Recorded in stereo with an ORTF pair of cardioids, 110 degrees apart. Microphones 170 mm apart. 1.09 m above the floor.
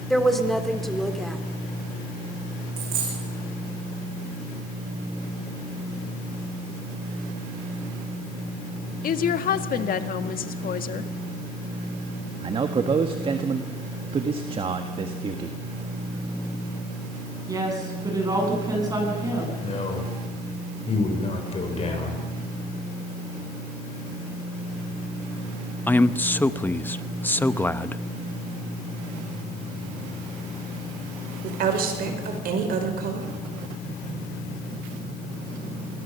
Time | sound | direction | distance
0.1 | a woman speaking | straight ahead | 3 m
2.8 | a dropped coin | 60° right | 9 m
9.0 | a woman speaking | 55° left | 1.9 m
12.4 | a man speaking | 30° right | 1.7 m
17.5 | a woman speaking | 20° right | 9.5 m
19.6 | a man speaking | 35° left | 5.5 m
25.9 | a man speaking | 10° left | 0.9 m
31.4 | a woman speaking | 55° right | 5.5 m